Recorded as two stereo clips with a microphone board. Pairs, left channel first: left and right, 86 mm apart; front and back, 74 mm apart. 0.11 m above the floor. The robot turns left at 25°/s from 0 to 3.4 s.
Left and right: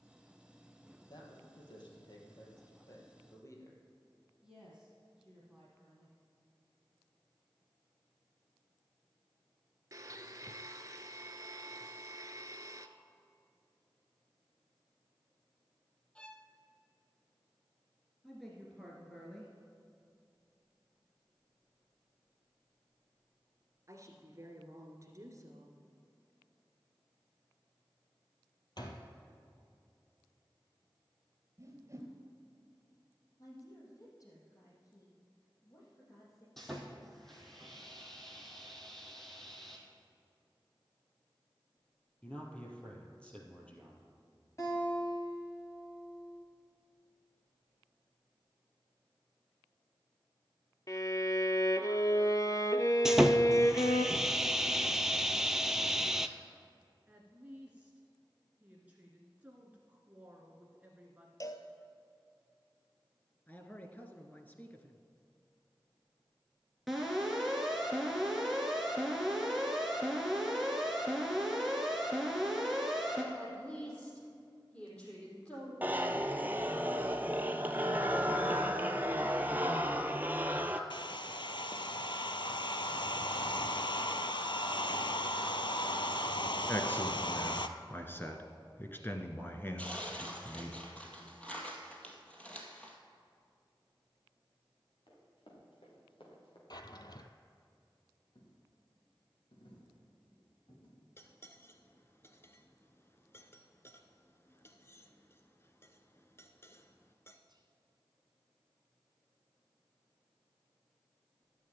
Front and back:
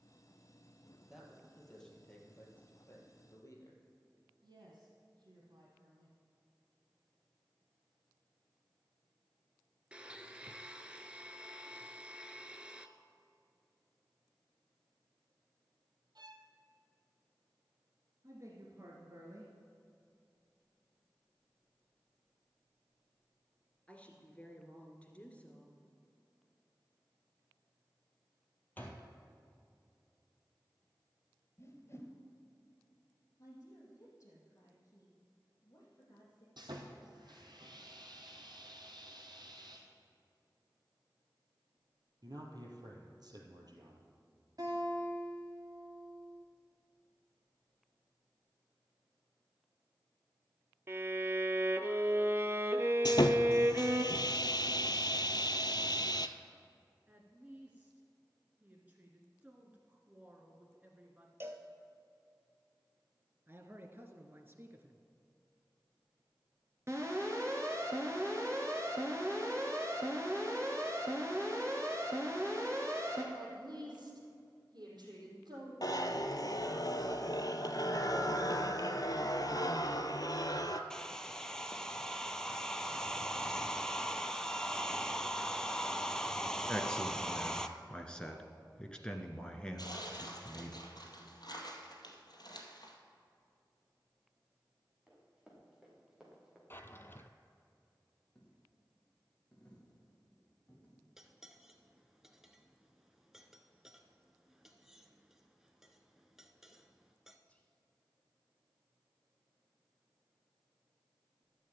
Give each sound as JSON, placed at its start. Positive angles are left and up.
{"t": 1.1, "sound": "a man speaking", "azimuth_deg": 100, "distance_m": 2.5}
{"t": 4.4, "sound": "a woman speaking", "azimuth_deg": -170, "distance_m": 3.5}
{"t": 9.9, "sound": "a blender", "azimuth_deg": -110, "distance_m": 0.7}
{"t": 16.1, "sound": "a violin", "azimuth_deg": 165, "distance_m": 0.8}
{"t": 18.2, "sound": "a man speaking", "azimuth_deg": 175, "distance_m": 2.0}
{"t": 23.9, "sound": "a woman speaking", "azimuth_deg": -65, "distance_m": 2.0}
{"t": 28.8, "sound": "a door slam", "azimuth_deg": 65, "distance_m": 1.8}
{"t": 31.6, "sound": "a whoosh", "azimuth_deg": -45, "distance_m": 1.9}
{"t": 33.4, "sound": "a woman speaking", "azimuth_deg": 45, "distance_m": 4.5}
{"t": 36.6, "sound": "sawing", "azimuth_deg": 175, "distance_m": 2.0}
{"t": 42.2, "sound": "a man speaking", "azimuth_deg": 165, "distance_m": 2.5}
{"t": 44.6, "sound": "a guitar", "azimuth_deg": 145, "distance_m": 5.0}
{"t": 50.9, "sound": "a violin", "azimuth_deg": 130, "distance_m": 0.7}
{"t": 53.0, "sound": "sawing", "azimuth_deg": -5, "distance_m": 0.6}
{"t": 57.1, "sound": "a woman speaking", "azimuth_deg": -140, "distance_m": 1.4}
{"t": 61.4, "sound": "a cowbell", "azimuth_deg": 130, "distance_m": 1.1}
{"t": 63.5, "sound": "a man speaking", "azimuth_deg": 145, "distance_m": 1.3}
{"t": 66.9, "sound": "an alarm", "azimuth_deg": 180, "distance_m": 2.5}
{"t": 73.3, "sound": "a woman speaking", "azimuth_deg": 165, "distance_m": 5.0}
{"t": 75.8, "sound": "a zipper", "azimuth_deg": -25, "distance_m": 0.8}
{"t": 80.9, "sound": "a hair dryer", "azimuth_deg": 80, "distance_m": 0.6}
{"t": 86.7, "sound": "a man speaking", "azimuth_deg": 65, "distance_m": 1.2}
{"t": 89.8, "sound": "tearing paper", "azimuth_deg": 15, "distance_m": 1.8}
{"t": 95.1, "sound": "running footsteps", "azimuth_deg": 100, "distance_m": 6.0}
{"t": 96.7, "sound": "a drawer", "azimuth_deg": 60, "distance_m": 0.8}
{"t": 98.3, "sound": "a dropped coin", "azimuth_deg": 80, "distance_m": 4.0}
{"t": 101.2, "sound": "cutlery clinking", "azimuth_deg": 105, "distance_m": 0.9}
{"t": 107.5, "sound": "whispering", "azimuth_deg": -75, "distance_m": 2.0}